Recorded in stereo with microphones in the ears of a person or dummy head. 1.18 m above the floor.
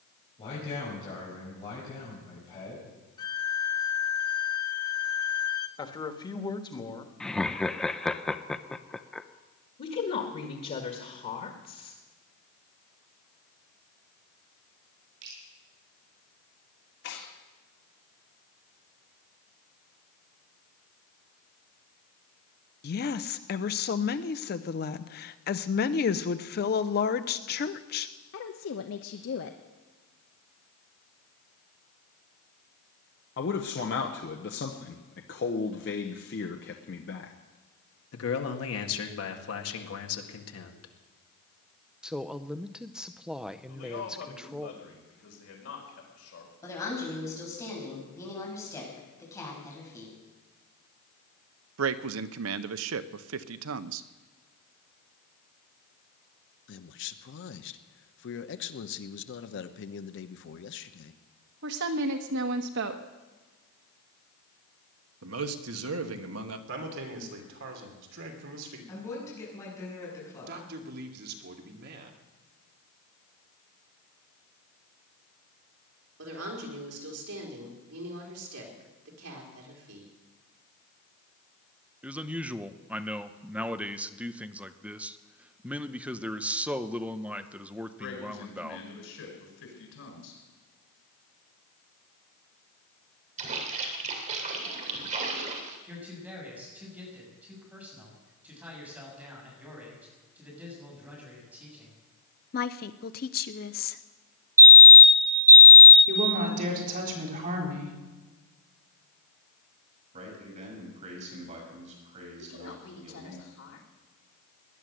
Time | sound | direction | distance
0.4 | a man speaking | 30° left (ahead or behind) | 7.5 m
3.2 | a violin | 25° left (ahead or behind) | 0.7 m
5.8 | a man speaking | 25° left (ahead or behind) | 1.3 m
7.2 | laughter | 5° left (ahead or behind) | 0.6 m
9.8 | a woman speaking | 45° left (ahead or behind) | 1.7 m
15.2 | dripping | 85° right | 8.5 m
17.0 | tearing paper | 65° left (ahead or behind) | 2.5 m
22.8 | a woman speaking | 50° left (ahead or behind) | 0.8 m
28.3 | a woman speaking | 70° left (ahead or behind) | 0.9 m
33.4 | a man speaking | 50° left (ahead or behind) | 1.0 m
38.1 | a man speaking | 75° left (ahead or behind) | 1.9 m
42.0 | a woman speaking | 5° right (ahead or behind) | 0.6 m
43.7 | a man speaking | 85° left | 5 m
46.6 | a woman speaking | 20° left (ahead or behind) | 7.5 m
51.8 | a man speaking | 80° right | 0.7 m
56.7 | a man speaking | 60° left (ahead or behind) | 1.0 m
61.6 | a woman speaking | 65° right (ahead or behind) | 1.3 m
65.2 | a man speaking | 85° right | 1.3 m
66.7 | a man speaking | 70° right (ahead or behind) | 3 m
68.9 | a woman speaking | 20° left (ahead or behind) | 8 m
70.5 | a man speaking | 60° right (ahead or behind) | 2.5 m
76.2 | a woman speaking | 85° right | 4.5 m
82.0 | a man speaking | 10° right (ahead or behind) | 0.8 m
88.0 | a man speaking | 75° left (ahead or behind) | 5 m
93.4 | a splash | 45° right (ahead or behind) | 3 m
95.9 | a man speaking | 10° right (ahead or behind) | 8 m
102.5 | a woman speaking | 45° left (ahead or behind) | 0.7 m
104.6 | a fire alarm | 15° right (ahead or behind) | 2.5 m
106.1 | a woman speaking | 45° right (ahead or behind) | 4 m
110.1 | a man speaking | 40° right (ahead or behind) | 7 m
112.4 | a woman speaking | 85° left | 3 m